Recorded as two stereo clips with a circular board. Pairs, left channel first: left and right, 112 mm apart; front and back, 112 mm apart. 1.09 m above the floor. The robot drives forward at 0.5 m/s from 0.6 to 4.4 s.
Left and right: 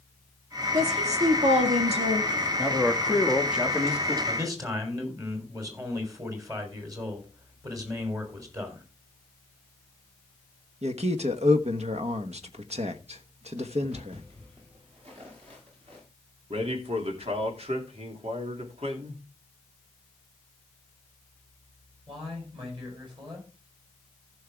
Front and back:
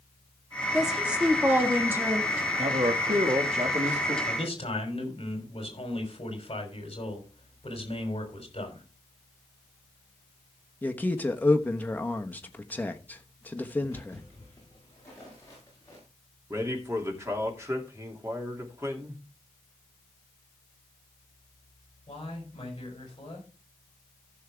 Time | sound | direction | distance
0.7 | a woman speaking | 95° right | 1.9 m
2.6 | a man speaking | 165° right | 1.4 m
4.2 | a man speaking | 30° right | 3.5 m
10.8 | a man speaking | 75° right | 1.1 m
13.8 | footsteps | 65° right | 8 m
16.5 | a man speaking | 115° right | 2.5 m
22.1 | a man speaking | 45° right | 7.5 m